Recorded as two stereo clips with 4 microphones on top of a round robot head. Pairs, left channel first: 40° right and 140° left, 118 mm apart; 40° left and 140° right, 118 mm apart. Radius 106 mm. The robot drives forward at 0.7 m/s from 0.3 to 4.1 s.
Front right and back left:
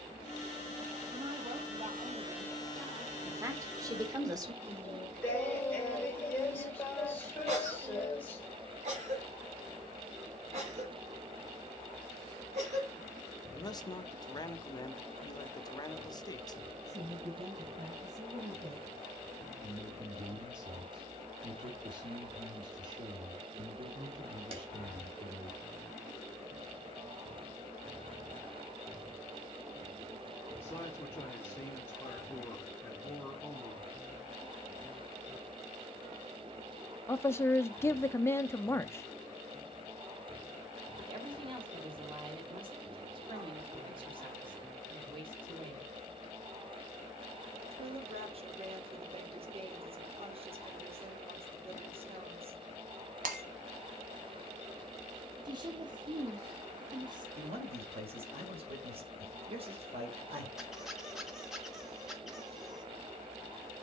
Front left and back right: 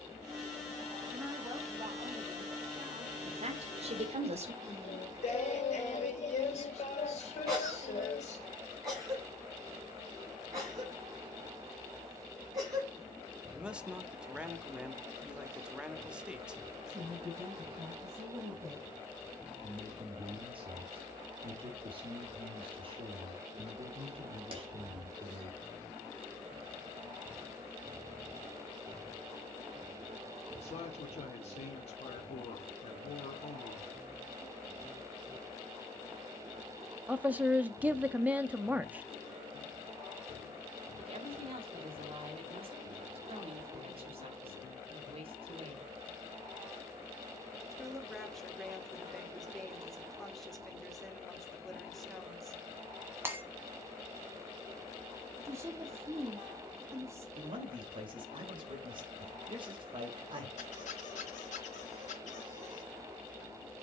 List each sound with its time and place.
1.1 s a woman speaking: 165° left, 1.2 m; by 3.1 s 175° left, 2.5 m
3.2 s a woman speaking: 155° right, 1.3 m; by 4.5 s 165° right, 1.8 m
4.6 s singing: 35° left, 2 m
7.5 s a cough: 160° left, 2.5 m
13.5 s a man speaking: 65° right, 0.9 m
16.8 s a woman speaking: 155° left, 3 m
19.6 s a man speaking: straight behind, 1.3 m
24.5 s a clap: 175° left, 3 m
30.5 s a man speaking: 30° left, 1.2 m
37.1 s a man speaking: 80° right, 0.7 m
41.0 s a woman speaking: 175° right, 2.5 m
47.6 s a woman speaking: 125° left, 1.9 m
53.2 s breaking glass: 145° left, 1.3 m
55.5 s a woman speaking: 165° left, 1.1 m
57.4 s a man speaking: 175° left, 2.5 m
60.6 s a squeak: 55° left, 1.4 m